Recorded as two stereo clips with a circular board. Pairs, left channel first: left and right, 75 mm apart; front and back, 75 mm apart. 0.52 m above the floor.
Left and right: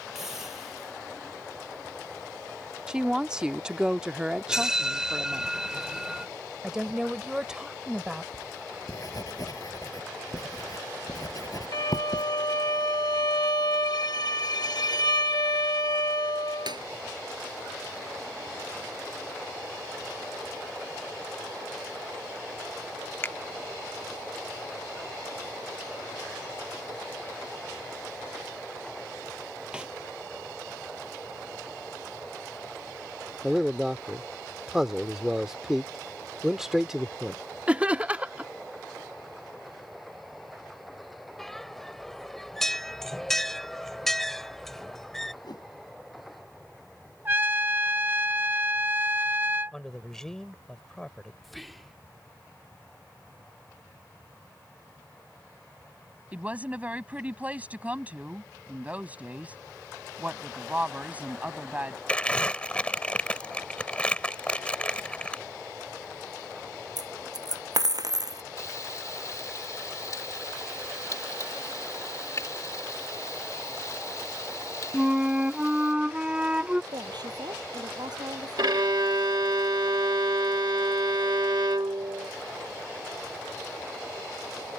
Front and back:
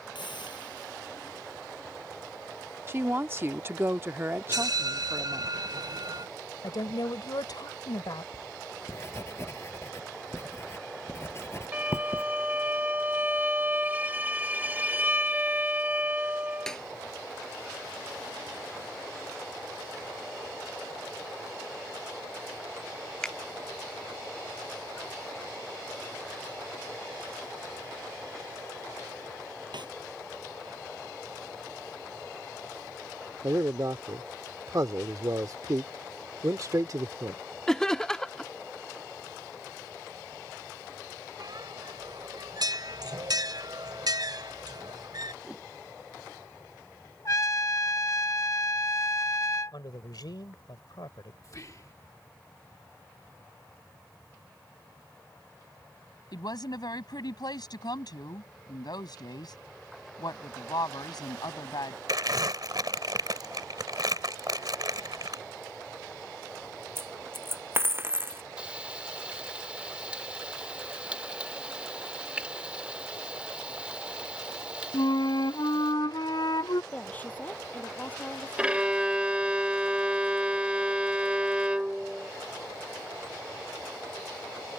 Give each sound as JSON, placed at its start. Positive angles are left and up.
{"t": 0.1, "sound": "a hiss", "azimuth_deg": -5}
{"t": 2.9, "sound": "a woman speaking", "azimuth_deg": -160}
{"t": 4.5, "sound": "a bell", "azimuth_deg": -170}
{"t": 6.6, "sound": "a woman speaking", "azimuth_deg": -10}
{"t": 8.3, "sound": "writing", "azimuth_deg": 55}
{"t": 11.7, "sound": "a violin", "azimuth_deg": 115}
{"t": 16.7, "sound": "a clap", "azimuth_deg": -80}
{"t": 23.2, "sound": "a finger snap", "azimuth_deg": 70}
{"t": 29.7, "sound": "a snare drum", "azimuth_deg": -165}
{"t": 33.4, "sound": "a man speaking", "azimuth_deg": -170}
{"t": 37.7, "sound": "laughter", "azimuth_deg": -65}
{"t": 41.4, "sound": "a bell", "azimuth_deg": 175}
{"t": 45.4, "sound": "a whoosh", "azimuth_deg": 100}
{"t": 47.2, "sound": "a trumpet", "azimuth_deg": -30}
{"t": 49.7, "sound": "a man speaking", "azimuth_deg": 10}
{"t": 51.4, "sound": "whispering", "azimuth_deg": 0}
{"t": 56.3, "sound": "a woman speaking", "azimuth_deg": -20}
{"t": 62.1, "sound": "crumpling", "azimuth_deg": 165}
{"t": 67.0, "sound": "a dropped coin", "azimuth_deg": -120}
{"t": 68.6, "sound": "frying", "azimuth_deg": 110}
{"t": 74.9, "sound": "a flute", "azimuth_deg": -15}
{"t": 76.9, "sound": "a woman speaking", "azimuth_deg": -65}
{"t": 78.6, "sound": "a violin", "azimuth_deg": -105}